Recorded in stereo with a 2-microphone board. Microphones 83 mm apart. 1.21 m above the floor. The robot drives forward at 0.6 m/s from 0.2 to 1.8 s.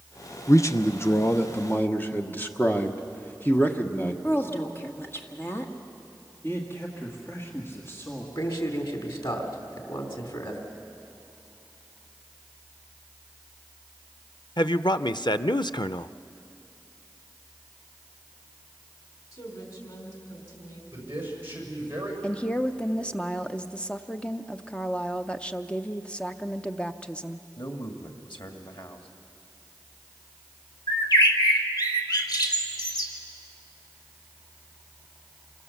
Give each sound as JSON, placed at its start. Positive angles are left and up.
{"t": 0.5, "sound": "a man speaking", "side_deg": 40, "distance_m": 0.9}
{"t": 4.2, "sound": "a woman speaking", "side_deg": 30, "distance_m": 1.9}
{"t": 6.4, "sound": "a man speaking", "side_deg": 30, "distance_m": 2.0}
{"t": 8.3, "sound": "a man speaking", "side_deg": 65, "distance_m": 3.0}
{"t": 14.6, "sound": "a man speaking", "side_deg": 65, "distance_m": 0.5}
{"t": 19.3, "sound": "a woman speaking", "side_deg": 65, "distance_m": 5.0}
{"t": 20.9, "sound": "a man speaking", "side_deg": -30, "distance_m": 6.5}
{"t": 22.2, "sound": "a woman speaking", "side_deg": 15, "distance_m": 0.6}
{"t": 27.6, "sound": "a man speaking", "side_deg": 70, "distance_m": 2.0}
{"t": 30.9, "sound": "a bird", "side_deg": 55, "distance_m": 1.9}